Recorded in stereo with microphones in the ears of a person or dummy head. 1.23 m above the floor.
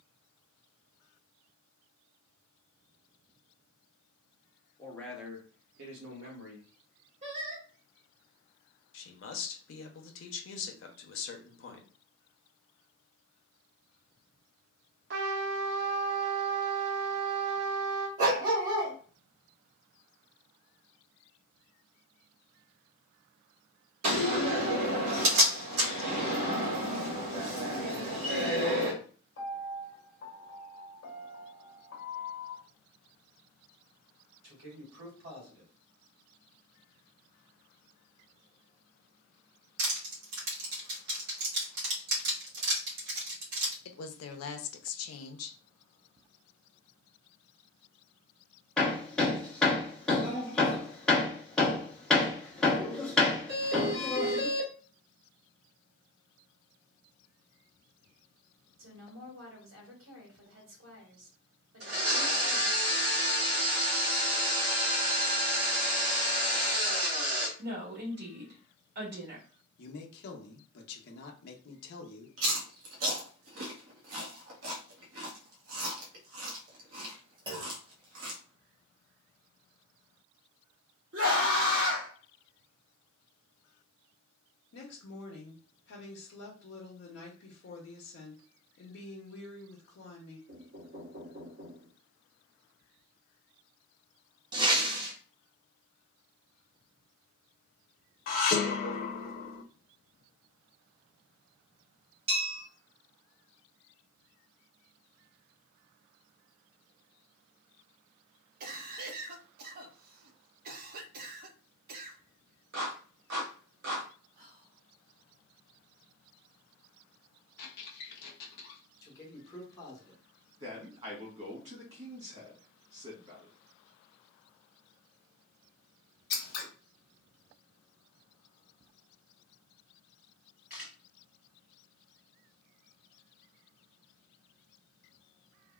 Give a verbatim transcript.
Or rather, it is no memory. She must be able to teach music up to a certain point. Give you proof positive. It was their last exchange. So no more water was ever carried for the head squires. But no, indeed. A dinner. You may kill me, but you cannot make me tell you. Next morning, having slept little the night before the ascent, and being weary with climbing, give you proof positive. Then I will go to the King's Head, said Val.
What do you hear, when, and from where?
4.8 s a man speaking: 15° left (ahead or behind), 1.1 m; by 6.7 s 80° right, 1.8 m
7.2 s singing: 30° right (ahead or behind), 0.7 m
8.9 s a man speaking: 70° left (ahead or behind), 0.8 m
15.1 s a trumpet: 70° right (ahead or behind), 0.7 m
18.2 s a dog barking: 40° right (ahead or behind), 1.8 m
24.0 s a door slam: 50° right (ahead or behind), 1.3 m
29.4 s a piano: 65° left (ahead or behind), 1.0 m
34.4 s a man speaking: 70° right (ahead or behind), 2.0 m
39.8 s crushing: 55° right (ahead or behind), 1.5 m
43.9 s a woman speaking: 80° left, 0.6 m
48.8 s hammering: 5° left (ahead or behind), 0.9 m
53.5 s a doorbell: 50° right (ahead or behind), 1.0 m
58.8 s a woman speaking: 70° right (ahead or behind), 1.8 m
61.8 s a blender: 60° right (ahead or behind), 1.5 m
67.6 s a woman speaking: 50° right (ahead or behind), 1.6 m
69.8 s a man speaking: 55° left (ahead or behind), 0.8 m
72.4 s chewing: 80° right, 0.9 m
77.5 s a clunk: 15° right (ahead or behind), 0.7 m
81.1 s a scream: 70° right (ahead or behind), 1.4 m
84.7 s a woman speaking: 65° left (ahead or behind), 0.9 m
90.5 s knocking: 70° right (ahead or behind), 1.5 m
94.5 s a whoosh: 25° right (ahead or behind), 0.7 m
98.3 s dishes clattering: 55° left (ahead or behind), 0.6 m
102.3 s a bell: 35° right (ahead or behind), 1.1 m
108.6 s a cough: 60° right (ahead or behind), 0.7 m
112.7 s a clap: 55° right (ahead or behind), 1.4 m
114.4 s whispering: 45° right (ahead or behind), 1.1 m
117.6 s a squeak: 55° left (ahead or behind), 0.8 m
119.0 s a man speaking: 15° left (ahead or behind), 1.1 m
120.6 s a man speaking: 30° right (ahead or behind), 1.3 m
126.3 s scissors: 45° left (ahead or behind), 1.2 m
130.7 s a camera shutter: 15° right (ahead or behind), 1.3 m